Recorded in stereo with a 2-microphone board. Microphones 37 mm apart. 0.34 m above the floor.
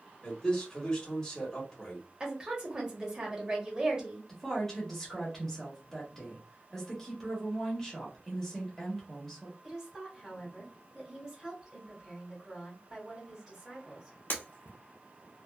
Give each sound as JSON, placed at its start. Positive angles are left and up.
{"t": 0.2, "sound": "a man speaking", "side_deg": 20, "distance_m": 1.2}
{"t": 2.2, "sound": "a woman speaking", "side_deg": -20, "distance_m": 1.0}
{"t": 4.3, "sound": "a woman speaking", "side_deg": 10, "distance_m": 1.0}
{"t": 9.6, "sound": "a woman speaking", "side_deg": -15, "distance_m": 1.8}
{"t": 14.3, "sound": "breaking glass", "side_deg": 55, "distance_m": 1.0}